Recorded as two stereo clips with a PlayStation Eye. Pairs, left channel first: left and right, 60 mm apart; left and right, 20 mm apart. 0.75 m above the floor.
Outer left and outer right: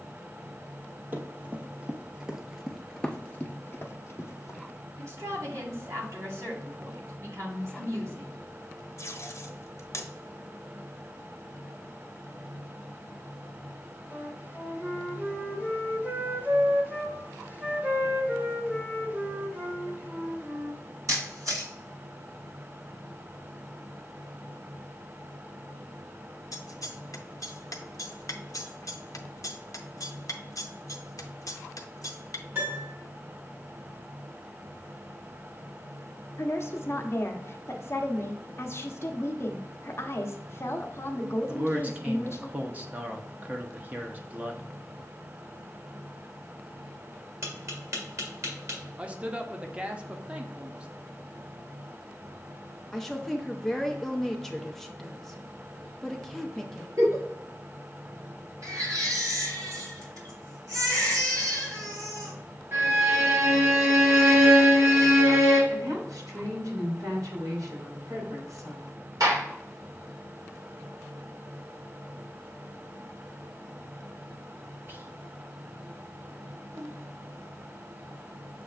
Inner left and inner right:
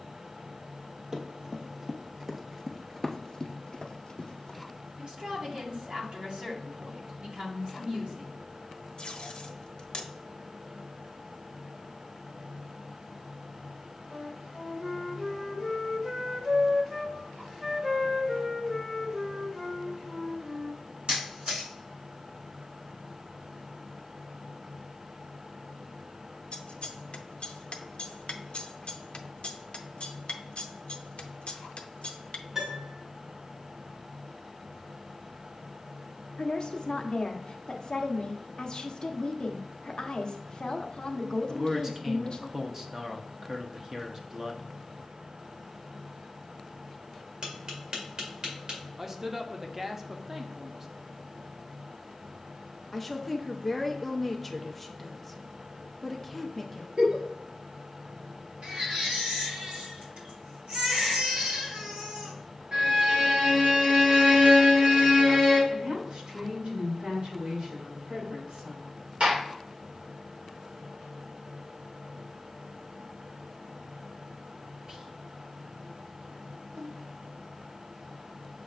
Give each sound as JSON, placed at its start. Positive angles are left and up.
{"t": 1.1, "sound": "running footsteps", "side_deg": -35, "distance_m": 1.3}
{"t": 5.0, "sound": "a woman speaking", "side_deg": -55, "distance_m": 1.7}
{"t": 9.0, "sound": "tape being pulled", "side_deg": 55, "distance_m": 0.8}
{"t": 14.1, "sound": "a flute", "side_deg": -35, "distance_m": 1.3}
{"t": 21.1, "sound": "a camera shutter", "side_deg": -70, "distance_m": 2.0}
{"t": 26.5, "sound": "scissors", "side_deg": 70, "distance_m": 0.6}
{"t": 32.5, "sound": "a piano", "side_deg": -40, "distance_m": 1.7}
{"t": 36.4, "sound": "a woman speaking", "side_deg": 45, "distance_m": 0.8}
{"t": 41.5, "sound": "a man speaking", "side_deg": -25, "distance_m": 0.7}
{"t": 47.4, "sound": "tapping", "side_deg": -50, "distance_m": 1.8}
{"t": 49.0, "sound": "a man speaking", "side_deg": -20, "distance_m": 0.6}
{"t": 52.9, "sound": "a woman speaking", "side_deg": 5, "distance_m": 0.6}
{"t": 57.0, "sound": "a giggle", "side_deg": -65, "distance_m": 2.0}
{"t": 58.6, "sound": "a baby crying", "side_deg": -80, "distance_m": 1.9}
{"t": 62.7, "sound": "a violin", "side_deg": -50, "distance_m": 2.5}
{"t": 65.7, "sound": "a woman speaking", "side_deg": -70, "distance_m": 2.5}
{"t": 69.2, "sound": "a gunshot", "side_deg": -80, "distance_m": 1.5}
{"t": 74.9, "sound": "whispering", "side_deg": -35, "distance_m": 0.9}
{"t": 76.7, "sound": "a whoosh", "side_deg": -60, "distance_m": 1.4}